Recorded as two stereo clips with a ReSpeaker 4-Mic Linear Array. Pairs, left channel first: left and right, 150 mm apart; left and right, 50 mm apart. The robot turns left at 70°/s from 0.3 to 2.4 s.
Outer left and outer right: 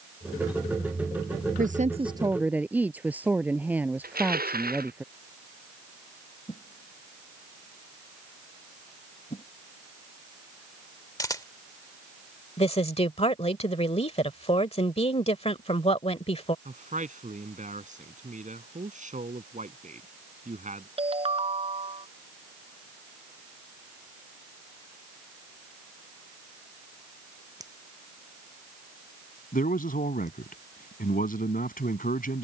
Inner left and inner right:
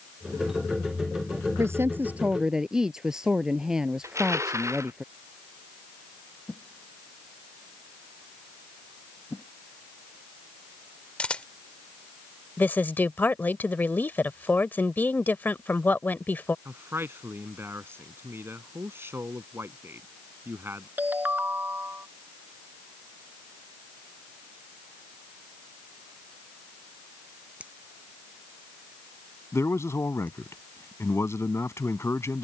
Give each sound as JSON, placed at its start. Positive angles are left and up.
{"t": 1.6, "sound": "a woman speaking", "azimuth_deg": -110}
{"t": 4.0, "sound": "crushing", "side_deg": -85}
{"t": 6.5, "sound": "a whoosh", "side_deg": 40}
{"t": 11.2, "sound": "a camera shutter", "side_deg": 25}
{"t": 12.6, "sound": "a woman speaking", "side_deg": 40}
{"t": 16.6, "sound": "a man speaking", "side_deg": -55}
{"t": 21.0, "sound": "a ringtone", "side_deg": -40}
{"t": 27.6, "sound": "a finger snap", "side_deg": -25}
{"t": 29.5, "sound": "a man speaking", "side_deg": 70}